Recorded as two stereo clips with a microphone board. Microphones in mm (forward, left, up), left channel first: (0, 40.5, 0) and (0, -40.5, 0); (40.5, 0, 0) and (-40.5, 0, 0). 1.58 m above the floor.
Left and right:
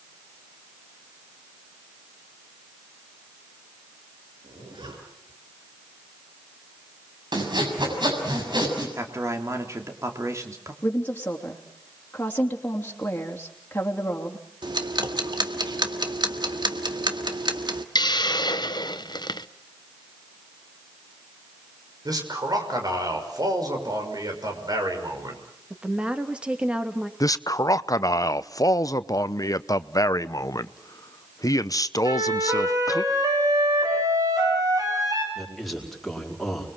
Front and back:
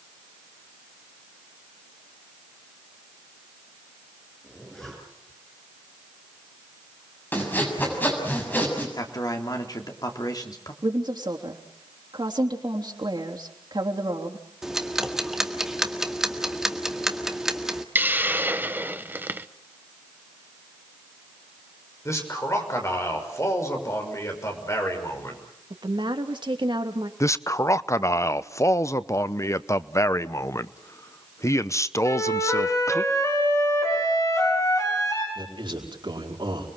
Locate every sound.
4.4 s a zipper: 80° right, 8.5 m
7.3 s sawing: 65° right, 7 m
9.0 s a man speaking: 40° right, 3 m
10.8 s a woman speaking: 160° left, 3 m
14.6 s ticking: 95° right, 1.9 m
17.9 s a hiss: 115° left, 0.9 m
22.1 s a man speaking: 50° right, 6 m
25.7 s a woman speaking: 165° right, 2.5 m
27.2 s a man speaking: 50° left, 0.8 m
32.0 s a flute: 50° right, 6 m
35.4 s a man speaking: straight behind, 5 m